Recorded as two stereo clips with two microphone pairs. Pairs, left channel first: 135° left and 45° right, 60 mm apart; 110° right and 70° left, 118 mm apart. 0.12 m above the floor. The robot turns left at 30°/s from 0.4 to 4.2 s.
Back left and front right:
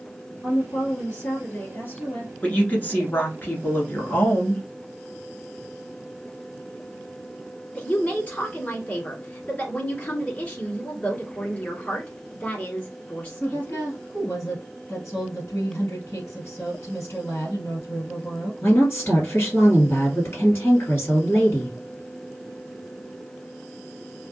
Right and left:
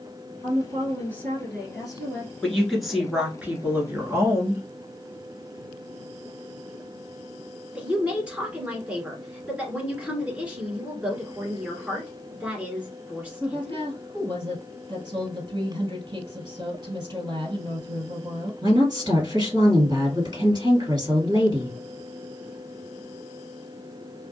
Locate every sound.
0.4 s a woman speaking: 155° right, 1.9 m; by 2.3 s 150° left, 1.9 m
2.4 s a woman speaking: 170° left, 1.3 m; by 4.6 s 120° left, 1.3 m
7.8 s a woman speaking: 140° left, 1.6 m
13.4 s a woman speaking: 105° left, 2.0 m
18.6 s a woman speaking: 105° left, 2 m